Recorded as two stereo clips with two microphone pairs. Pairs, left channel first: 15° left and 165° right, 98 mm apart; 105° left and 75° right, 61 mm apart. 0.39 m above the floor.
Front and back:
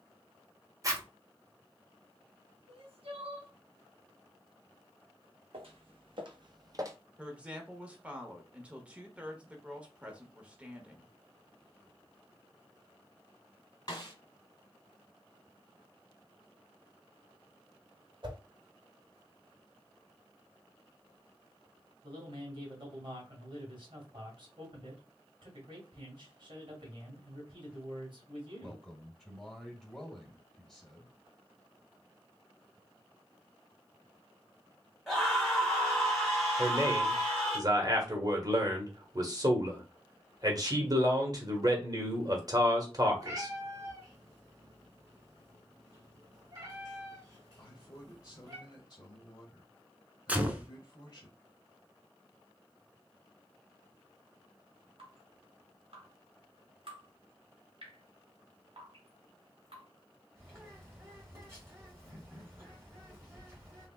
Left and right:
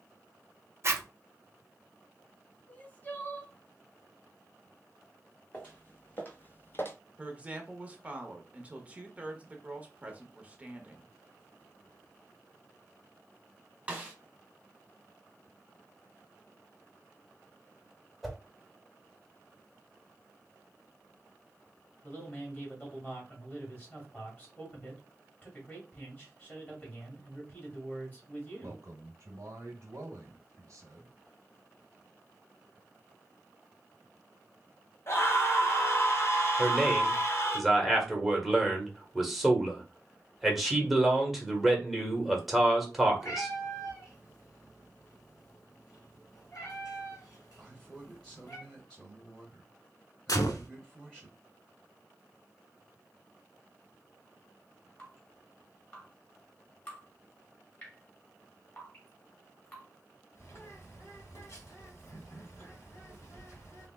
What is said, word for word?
Her example was followed until two-thirds of the girls present were standing. The little man gave a double knock on the lid of his snuff box, opened it, took a great pinch, shut it up again, and repeated the words, "With you." "Welcome to my dwelling," he said. Her name, as I afterward learned, was Sola, and she belonged to the retinue of Tars Tarkas. I floated some minutes on the water. I had good fortune.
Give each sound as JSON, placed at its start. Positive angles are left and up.
{"t": 0.8, "sound": "a zipper", "azimuth_deg": -115, "distance_m": 0.7}
{"t": 2.7, "sound": "crying", "azimuth_deg": 170, "distance_m": 0.8}
{"t": 5.5, "sound": "footsteps", "azimuth_deg": 170, "distance_m": 1.2}
{"t": 7.2, "sound": "a woman speaking", "azimuth_deg": -105, "distance_m": 0.8}
{"t": 13.9, "sound": "a snare drum", "azimuth_deg": -15, "distance_m": 1.4}
{"t": 18.2, "sound": "a whoosh", "azimuth_deg": -165, "distance_m": 0.8}
{"t": 22.0, "sound": "a man speaking", "azimuth_deg": 165, "distance_m": 2.0}
{"t": 28.6, "sound": "a man speaking", "azimuth_deg": -70, "distance_m": 1.4}
{"t": 35.1, "sound": "a scream", "azimuth_deg": 105, "distance_m": 1.3}
{"t": 36.6, "sound": "a man speaking", "azimuth_deg": -160, "distance_m": 1.2}
{"t": 43.2, "sound": "a cat meowing", "azimuth_deg": 135, "distance_m": 1.6}
{"t": 47.6, "sound": "a man speaking", "azimuth_deg": 30, "distance_m": 1.0}
{"t": 50.3, "sound": "a gunshot", "azimuth_deg": 120, "distance_m": 0.7}
{"t": 55.0, "sound": "dripping", "azimuth_deg": 165, "distance_m": 1.9}
{"t": 60.4, "sound": "a bird", "azimuth_deg": 135, "distance_m": 1.8}